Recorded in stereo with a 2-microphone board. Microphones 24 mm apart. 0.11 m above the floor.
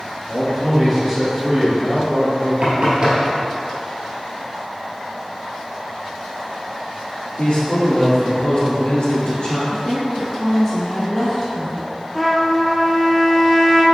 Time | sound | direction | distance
0.3 | a man speaking | 15° left (ahead or behind) | 1.8 m
2.6 | knocking | 50° right (ahead or behind) | 1.6 m
7.4 | a man speaking | 50° left (ahead or behind) | 1.6 m
9.7 | a woman speaking | 15° left (ahead or behind) | 1.2 m
12.2 | a trumpet | 5° right (ahead or behind) | 0.7 m